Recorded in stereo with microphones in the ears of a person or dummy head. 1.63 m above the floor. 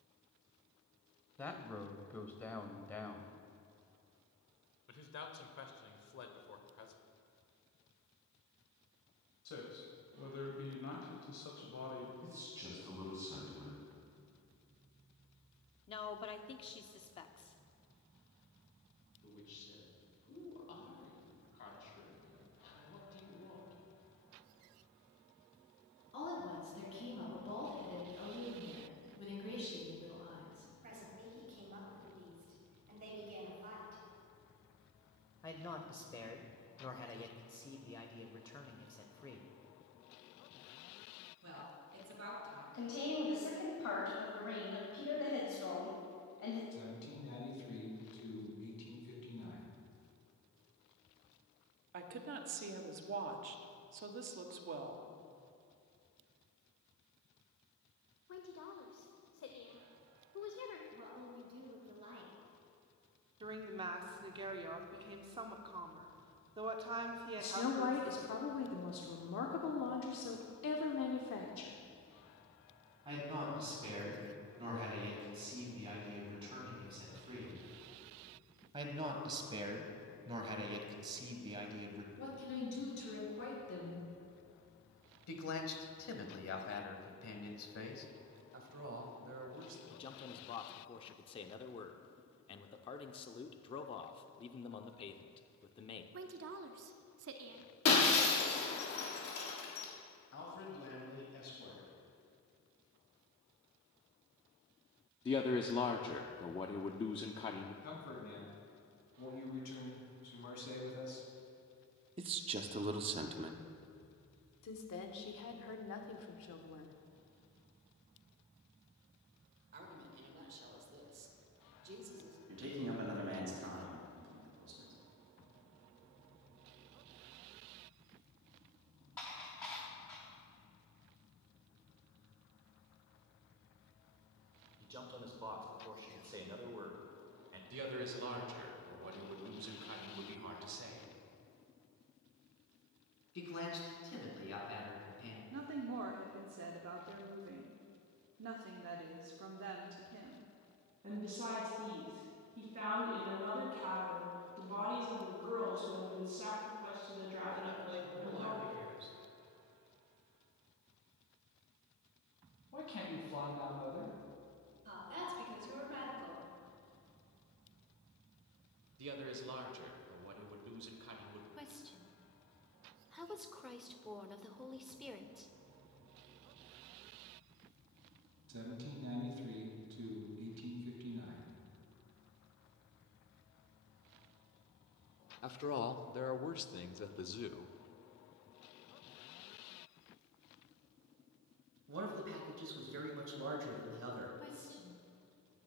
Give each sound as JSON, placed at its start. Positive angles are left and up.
{"t": 1.4, "sound": "a man speaking", "side_deg": 10, "distance_m": 0.9}
{"t": 4.9, "sound": "a man speaking", "side_deg": 55, "distance_m": 0.8}
{"t": 9.4, "sound": "a man speaking", "side_deg": 90, "distance_m": 1.2}
{"t": 12.2, "sound": "a man speaking", "side_deg": -15, "distance_m": 2.0}
{"t": 15.9, "sound": "a woman speaking", "side_deg": 25, "distance_m": 0.5}
{"t": 19.2, "sound": "a man speaking", "side_deg": 45, "distance_m": 3.5}
{"t": 26.1, "sound": "a woman speaking", "side_deg": 35, "distance_m": 3.5}
{"t": 30.8, "sound": "a woman speaking", "side_deg": -40, "distance_m": 2.5}
{"t": 35.4, "sound": "a man speaking", "side_deg": 20, "distance_m": 0.7}
{"t": 41.4, "sound": "a woman speaking", "side_deg": -85, "distance_m": 3.5}
{"t": 42.7, "sound": "a woman speaking", "side_deg": 85, "distance_m": 1.8}
{"t": 46.7, "sound": "a man speaking", "side_deg": 75, "distance_m": 3.5}
{"t": 51.9, "sound": "a woman speaking", "side_deg": -50, "distance_m": 0.7}
{"t": 58.3, "sound": "a woman speaking", "side_deg": 65, "distance_m": 0.7}
{"t": 60.9, "sound": "a woman speaking", "side_deg": -30, "distance_m": 2.5}
{"t": 63.4, "sound": "a woman speaking", "side_deg": -25, "distance_m": 0.7}
{"t": 67.4, "sound": "a woman speaking", "side_deg": 70, "distance_m": 0.8}
{"t": 73.0, "sound": "a man speaking", "side_deg": -25, "distance_m": 3.0}
{"t": 78.7, "sound": "a man speaking", "side_deg": -25, "distance_m": 1.3}
{"t": 82.2, "sound": "a woman speaking", "side_deg": 65, "distance_m": 3.5}
{"t": 85.3, "sound": "a man speaking", "side_deg": 80, "distance_m": 1.3}
{"t": 88.5, "sound": "a man speaking", "side_deg": -65, "distance_m": 1.3}
{"t": 89.9, "sound": "a man speaking", "side_deg": 30, "distance_m": 0.6}
{"t": 96.1, "sound": "a woman speaking", "side_deg": -65, "distance_m": 0.6}
{"t": 97.8, "sound": "breaking glass", "side_deg": 45, "distance_m": 1.4}
{"t": 100.3, "sound": "a man speaking", "side_deg": 75, "distance_m": 1.8}
{"t": 105.2, "sound": "a man speaking", "side_deg": 25, "distance_m": 0.5}
{"t": 107.8, "sound": "a man speaking", "side_deg": 55, "distance_m": 2.5}
{"t": 112.2, "sound": "a man speaking", "side_deg": -30, "distance_m": 0.5}
{"t": 114.6, "sound": "a woman speaking", "side_deg": 65, "distance_m": 1.0}
{"t": 119.7, "sound": "a woman speaking", "side_deg": -50, "distance_m": 1.6}
{"t": 122.5, "sound": "a man speaking", "side_deg": -75, "distance_m": 2.5}
{"t": 129.2, "sound": "dishes clattering", "side_deg": 10, "distance_m": 1.1}
{"t": 134.8, "sound": "a man speaking", "side_deg": -20, "distance_m": 1.1}
{"t": 137.7, "sound": "a man speaking", "side_deg": -70, "distance_m": 1.5}
{"t": 143.3, "sound": "a man speaking", "side_deg": 65, "distance_m": 3.5}
{"t": 145.5, "sound": "a woman speaking", "side_deg": -60, "distance_m": 0.6}
{"t": 151.0, "sound": "a woman speaking", "side_deg": -35, "distance_m": 2.5}
{"t": 157.5, "sound": "a man speaking", "side_deg": -35, "distance_m": 2.5}
{"t": 162.7, "sound": "a man speaking", "side_deg": 45, "distance_m": 1.5}
{"t": 164.8, "sound": "a woman speaking", "side_deg": -50, "distance_m": 2.5}
{"t": 169.0, "sound": "a man speaking", "side_deg": -65, "distance_m": 0.9}
{"t": 171.6, "sound": "a woman speaking", "side_deg": 0, "distance_m": 0.6}
{"t": 178.5, "sound": "a man speaking", "side_deg": -75, "distance_m": 2.0}
{"t": 185.4, "sound": "a man speaking", "side_deg": 50, "distance_m": 0.5}
{"t": 191.9, "sound": "a man speaking", "side_deg": -65, "distance_m": 1.1}
{"t": 194.4, "sound": "a woman speaking", "side_deg": 15, "distance_m": 2.0}